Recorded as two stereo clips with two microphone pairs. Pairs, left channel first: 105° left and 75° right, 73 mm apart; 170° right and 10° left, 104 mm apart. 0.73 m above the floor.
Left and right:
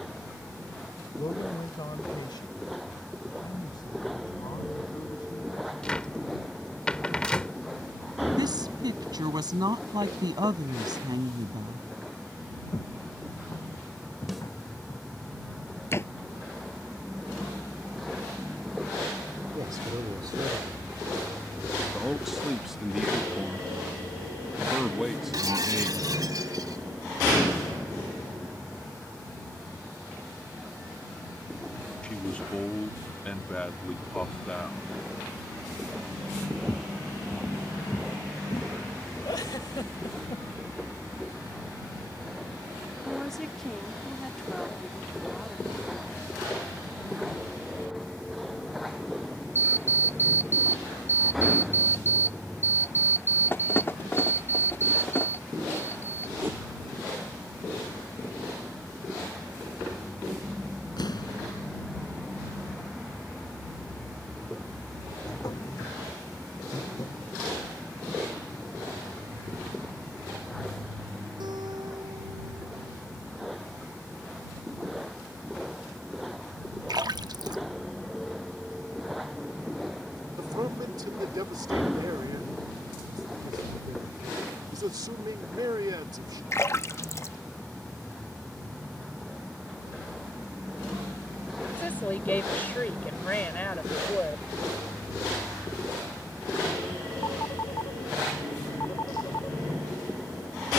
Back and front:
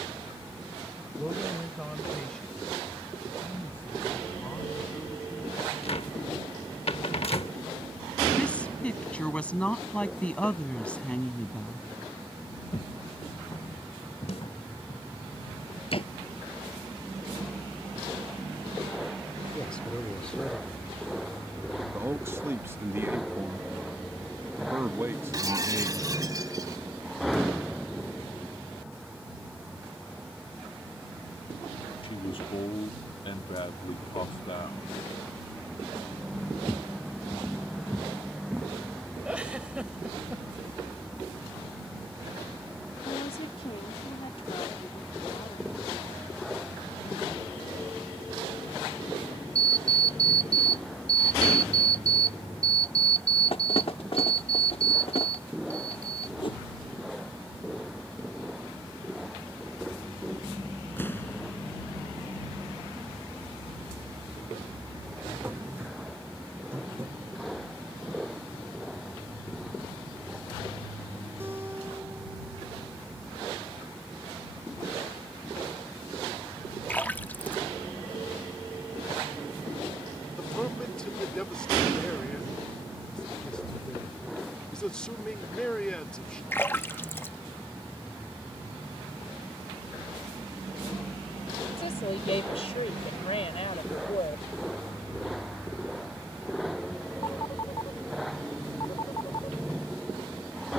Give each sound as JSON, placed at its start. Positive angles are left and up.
{"t": 1.2, "sound": "a man speaking", "azimuth_deg": 90}
{"t": 5.8, "sound": "a cupboard door", "azimuth_deg": -175}
{"t": 8.4, "sound": "a woman speaking", "azimuth_deg": -95}
{"t": 12.7, "sound": "footsteps", "azimuth_deg": 150}
{"t": 14.3, "sound": "a snare drum", "azimuth_deg": -160}
{"t": 15.9, "sound": "a door slam", "azimuth_deg": 160}
{"t": 19.5, "sound": "a man speaking", "azimuth_deg": -90}
{"t": 21.9, "sound": "a man speaking", "azimuth_deg": 5}
{"t": 25.3, "sound": "breaking glass", "azimuth_deg": -45}
{"t": 32.0, "sound": "a man speaking", "azimuth_deg": 180}
{"t": 36.5, "sound": "footsteps", "azimuth_deg": -75}
{"t": 39.2, "sound": "a giggle", "azimuth_deg": 85}
{"t": 43.0, "sound": "a woman speaking", "azimuth_deg": -170}
{"t": 49.5, "sound": "an alarm clock", "azimuth_deg": 165}
{"t": 56.4, "sound": "a whoosh", "azimuth_deg": -130}
{"t": 61.0, "sound": "an explosion", "azimuth_deg": 120}
{"t": 65.2, "sound": "a drawer", "azimuth_deg": 80}
{"t": 71.4, "sound": "a guitar", "azimuth_deg": -60}
{"t": 76.9, "sound": "a splash", "azimuth_deg": -95}
{"t": 80.4, "sound": "a man speaking", "azimuth_deg": -90}
{"t": 86.5, "sound": "a splash", "azimuth_deg": 125}
{"t": 91.8, "sound": "a woman speaking", "azimuth_deg": 170}
{"t": 97.2, "sound": "a phone ringing", "azimuth_deg": 145}